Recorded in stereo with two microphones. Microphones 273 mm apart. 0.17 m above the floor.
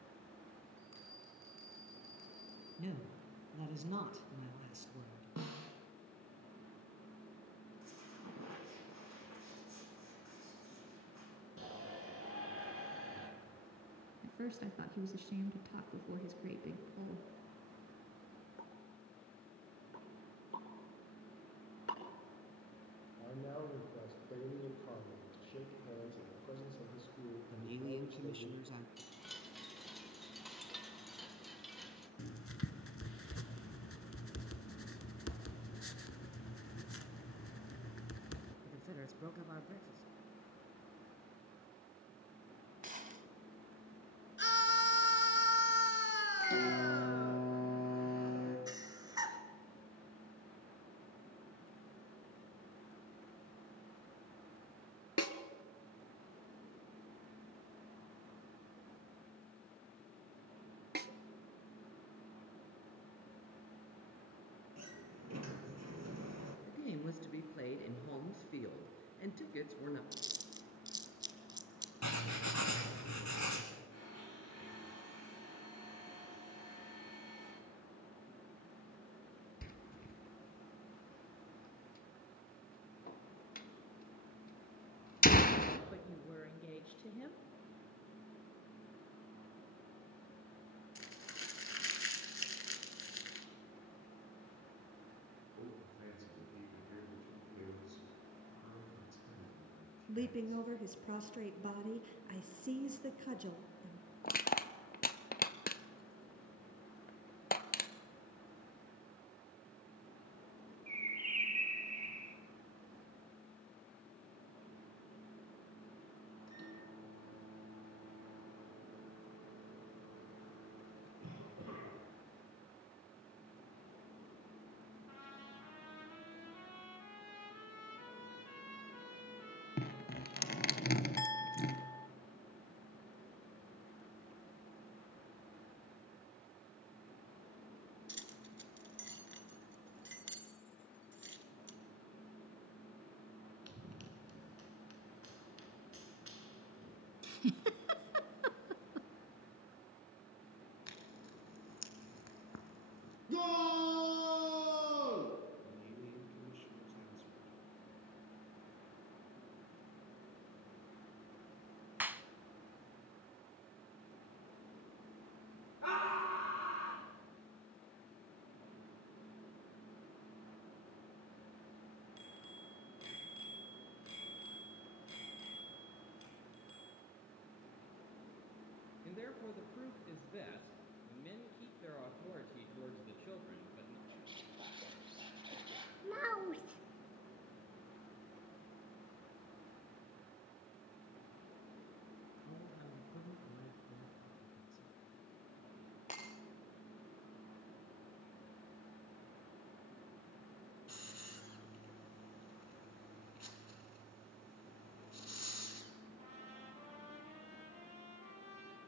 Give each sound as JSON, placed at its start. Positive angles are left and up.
{"t": 0.8, "sound": "a bell", "side_deg": -75, "distance_m": 8.0}
{"t": 2.8, "sound": "a man speaking", "side_deg": -25, "distance_m": 2.0}
{"t": 5.4, "sound": "a snare drum", "side_deg": -70, "distance_m": 6.0}
{"t": 7.8, "sound": "a squeak", "side_deg": -75, "distance_m": 8.5}
{"t": 11.6, "sound": "a shout", "side_deg": -55, "distance_m": 5.5}
{"t": 14.2, "sound": "a woman speaking", "side_deg": -35, "distance_m": 1.5}
{"t": 18.6, "sound": "a pop", "side_deg": 60, "distance_m": 6.0}
{"t": 23.2, "sound": "a man speaking", "side_deg": 20, "distance_m": 5.5}
{"t": 27.5, "sound": "a man speaking", "side_deg": -20, "distance_m": 1.9}
{"t": 29.0, "sound": "a chime", "side_deg": 0, "distance_m": 2.0}
{"t": 32.2, "sound": "writing", "side_deg": 55, "distance_m": 1.3}
{"t": 38.6, "sound": "a man speaking", "side_deg": -10, "distance_m": 1.8}
{"t": 42.8, "sound": "a gunshot", "side_deg": -30, "distance_m": 1.2}
{"t": 44.4, "sound": "a scream", "side_deg": 40, "distance_m": 3.0}
{"t": 46.4, "sound": "a microwave", "side_deg": 30, "distance_m": 5.0}
{"t": 48.7, "sound": "breathing", "side_deg": -15, "distance_m": 1.7}
{"t": 55.2, "sound": "a snare drum", "side_deg": 65, "distance_m": 1.8}
{"t": 61.0, "sound": "a snare drum", "side_deg": -35, "distance_m": 0.9}
{"t": 64.8, "sound": "a sliding door", "side_deg": -70, "distance_m": 3.0}
{"t": 66.7, "sound": "a woman speaking", "side_deg": 50, "distance_m": 3.0}
{"t": 70.1, "sound": "chewing", "side_deg": -15, "distance_m": 1.2}
{"t": 72.0, "sound": "writing", "side_deg": 80, "distance_m": 3.5}
{"t": 73.9, "sound": "a blender", "side_deg": -65, "distance_m": 9.0}
{"t": 79.6, "sound": "a door slam", "side_deg": 35, "distance_m": 1.3}
{"t": 85.9, "sound": "a woman speaking", "side_deg": 5, "distance_m": 3.0}
{"t": 91.0, "sound": "crumpling", "side_deg": 50, "distance_m": 2.0}
{"t": 95.5, "sound": "a man speaking", "side_deg": -70, "distance_m": 9.0}
{"t": 100.1, "sound": "a woman speaking", "side_deg": -30, "distance_m": 1.9}
{"t": 104.2, "sound": "crushing", "side_deg": 35, "distance_m": 1.0}
{"t": 110.9, "sound": "a bird", "side_deg": -75, "distance_m": 2.5}
{"t": 116.5, "sound": "a microwave", "side_deg": -70, "distance_m": 4.0}
{"t": 121.2, "sound": "a cough", "side_deg": -70, "distance_m": 5.5}
{"t": 125.1, "sound": "a trumpet", "side_deg": -70, "distance_m": 9.0}
{"t": 129.8, "sound": "dripping", "side_deg": 35, "distance_m": 1.0}
{"t": 131.2, "sound": "a clink", "side_deg": 10, "distance_m": 0.7}
{"t": 138.1, "sound": "keys jangling", "side_deg": -45, "distance_m": 1.4}
{"t": 143.7, "sound": "running footsteps", "side_deg": -65, "distance_m": 1.9}
{"t": 147.2, "sound": "a giggle", "side_deg": -75, "distance_m": 0.6}
{"t": 150.9, "sound": "tearing paper", "side_deg": 70, "distance_m": 2.0}
{"t": 153.3, "sound": "a shout", "side_deg": -30, "distance_m": 3.0}
{"t": 155.6, "sound": "a man speaking", "side_deg": -25, "distance_m": 5.0}
{"t": 162.0, "sound": "a clap", "side_deg": -5, "distance_m": 0.8}
{"t": 165.8, "sound": "a scream", "side_deg": 80, "distance_m": 8.0}
{"t": 172.2, "sound": "a bicycle bell", "side_deg": -55, "distance_m": 5.0}
{"t": 179.0, "sound": "a man speaking", "side_deg": 5, "distance_m": 2.5}
{"t": 184.1, "sound": "a squeak", "side_deg": -20, "distance_m": 3.0}
{"t": 186.0, "sound": "a child speaking", "side_deg": -5, "distance_m": 1.5}
{"t": 192.4, "sound": "a man speaking", "side_deg": 45, "distance_m": 1.8}
{"t": 196.1, "sound": "breaking glass", "side_deg": 25, "distance_m": 5.5}
{"t": 200.9, "sound": "a hiss", "side_deg": 70, "distance_m": 3.0}
{"t": 206.2, "sound": "a trumpet", "side_deg": -25, "distance_m": 6.5}